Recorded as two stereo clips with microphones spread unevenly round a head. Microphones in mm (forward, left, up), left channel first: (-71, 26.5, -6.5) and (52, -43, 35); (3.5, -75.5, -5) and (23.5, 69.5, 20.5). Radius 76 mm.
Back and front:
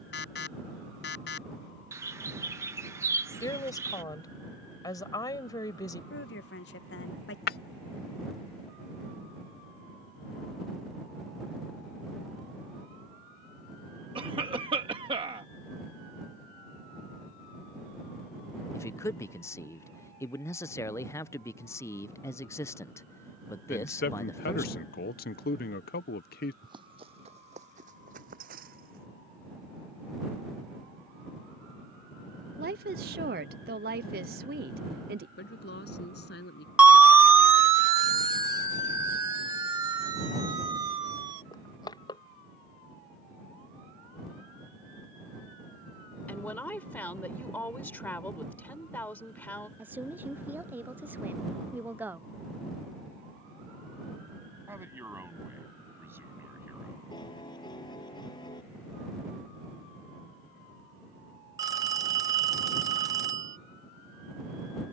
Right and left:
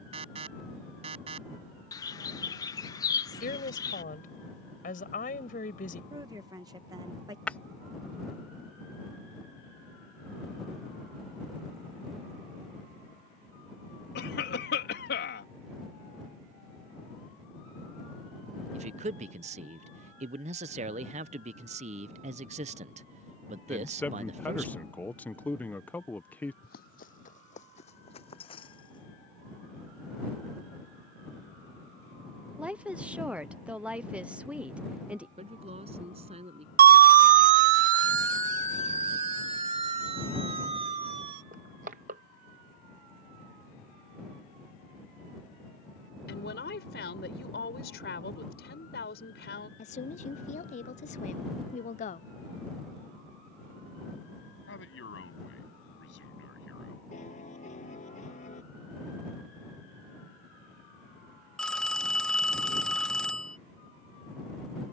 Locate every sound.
0.1 s an alarm: 135° left
1.9 s a bird: 35° right
3.4 s a woman speaking: 140° right
6.1 s a woman speaking: 150° left
7.5 s breaking glass: 175° left
14.2 s a cough: 85° right
18.7 s a man speaking: 70° left
23.7 s a man speaking: straight behind
26.6 s running footsteps: 75° right; by 29.1 s 35° right
32.6 s a woman speaking: straight ahead
35.4 s a woman speaking: 135° left
36.8 s a siren: 55° left; by 41.4 s 30° left
41.5 s crushing: 80° left
46.3 s a woman speaking: 125° right
49.8 s a woman speaking: 75° right
54.7 s a man speaking: 100° right
57.1 s a piano: 145° right
61.6 s a phone ringing: straight ahead